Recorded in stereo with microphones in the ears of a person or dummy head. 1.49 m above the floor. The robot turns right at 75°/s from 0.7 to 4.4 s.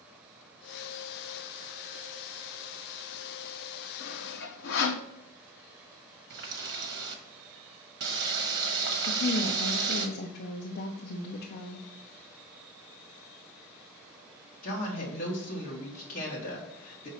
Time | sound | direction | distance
4.0 | sawing | 60° left (ahead or behind) | 0.6 m
6.3 | a running tap | 60° right (ahead or behind) | 1.1 m
9.1 | a woman speaking | 55° left (ahead or behind) | 0.5 m
14.6 | a woman speaking | 45° left (ahead or behind) | 1.3 m